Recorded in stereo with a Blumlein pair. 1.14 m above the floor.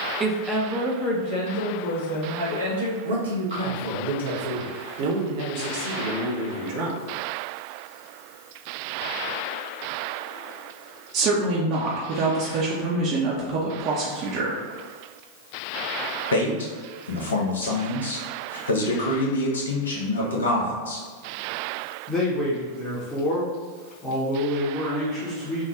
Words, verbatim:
If ever her gentle bosom had entered... What do you cry for? I didn't have food. No one can ever succeed in rendering him drunk. Certainly not without the special permission of the public prosecutor. Fate, in the form of science, has decreed the extinction of the gods. They waited, therefore, although they were anxious to be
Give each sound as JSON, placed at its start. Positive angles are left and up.
{"t": 0.2, "sound": "a woman speaking", "azimuth_deg": -15, "distance_m": 0.6}
{"t": 3.0, "sound": "a man speaking", "azimuth_deg": -65, "distance_m": 1.0}
{"t": 5.0, "sound": "a man speaking", "azimuth_deg": -45, "distance_m": 0.8}
{"t": 11.1, "sound": "a woman speaking", "azimuth_deg": -35, "distance_m": 0.6}
{"t": 16.3, "sound": "a man speaking", "azimuth_deg": 70, "distance_m": 0.9}
{"t": 22.1, "sound": "a man speaking", "azimuth_deg": 20, "distance_m": 1.0}